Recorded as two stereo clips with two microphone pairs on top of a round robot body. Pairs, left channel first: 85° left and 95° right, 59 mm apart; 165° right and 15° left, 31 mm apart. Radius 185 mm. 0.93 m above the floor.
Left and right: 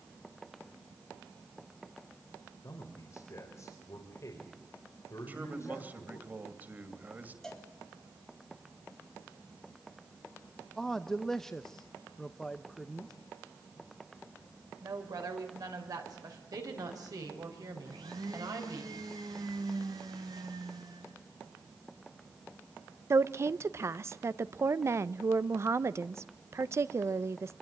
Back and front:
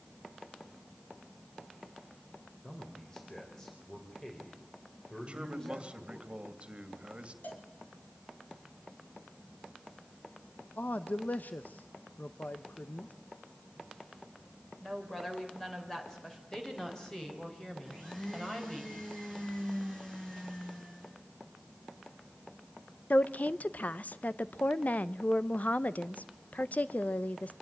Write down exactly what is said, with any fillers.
Some of these debts were paid. Sherman must have recalled too. How is Ah, delicious, replied Prudence. No, brother, we have none of that special. They did not see or hear me, and I beat. So it came to pass that the poor men who were Mohammedans, particularly the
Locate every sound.
2.6 s a man speaking: 120° left, 4 m
5.3 s a man speaking: 35° right, 2.5 m
7.4 s a cowbell: 170° left, 4 m
10.8 s a man speaking: 170° left, 0.9 m
14.8 s a woman speaking: 90° right, 5 m
16.5 s a woman speaking: 95° right, 5 m
17.9 s a blender: 100° right, 1.1 m
23.1 s a woman speaking: 135° right, 0.8 m